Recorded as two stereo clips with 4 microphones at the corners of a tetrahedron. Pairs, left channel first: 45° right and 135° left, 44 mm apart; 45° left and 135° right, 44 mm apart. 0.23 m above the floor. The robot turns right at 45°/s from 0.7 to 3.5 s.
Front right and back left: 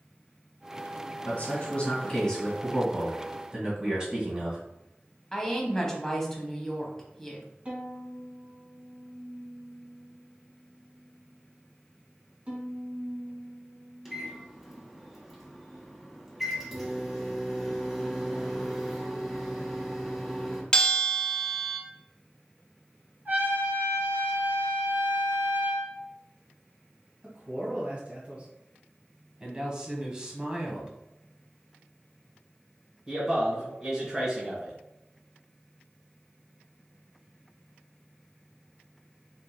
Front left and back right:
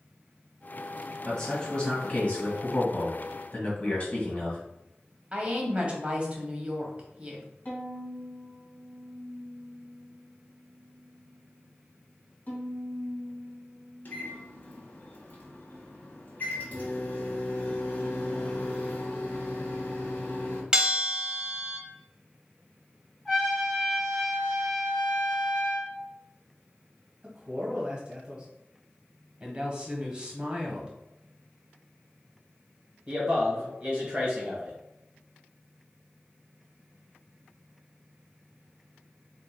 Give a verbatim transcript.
But such was not the case with Popopo, the nook we are speaking of. I ain't much wise to New York, you. Quarrel, asked Athos. And Alcinous smiled. The above is a tracing of it.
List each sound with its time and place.
1.2 s a man speaking: 25° right, 1.8 m; by 4.6 s 75° left, 1.8 m
5.3 s a woman speaking: 120° right, 1.0 m
7.7 s a violin: 85° left, 1.7 m
14.1 s a microwave: 45° left, 1.0 m
20.7 s a bell: 85° right, 0.9 m
23.2 s a trumpet: 135° left, 2 m
27.2 s a man speaking: 165° left, 1.7 m
29.4 s a woman speaking: straight behind, 1.1 m
33.1 s a man speaking: straight behind, 1.5 m